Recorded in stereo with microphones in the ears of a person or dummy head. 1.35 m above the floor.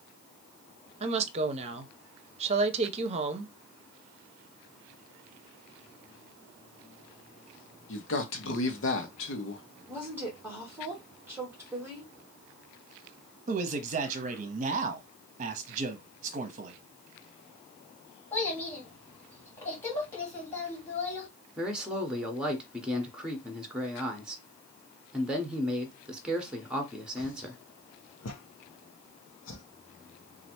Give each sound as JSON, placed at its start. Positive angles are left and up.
{"t": 1.0, "sound": "a woman speaking", "side_deg": -35, "distance_m": 0.6}
{"t": 7.9, "sound": "a man speaking", "side_deg": 65, "distance_m": 0.9}
{"t": 9.9, "sound": "a woman speaking", "side_deg": -5, "distance_m": 1.7}
{"t": 13.5, "sound": "a man speaking", "side_deg": -40, "distance_m": 0.7}
{"t": 18.3, "sound": "a child speaking", "side_deg": 15, "distance_m": 2.0}
{"t": 21.6, "sound": "a man speaking", "side_deg": -5, "distance_m": 0.6}
{"t": 27.2, "sound": "a whoosh", "side_deg": 75, "distance_m": 0.9}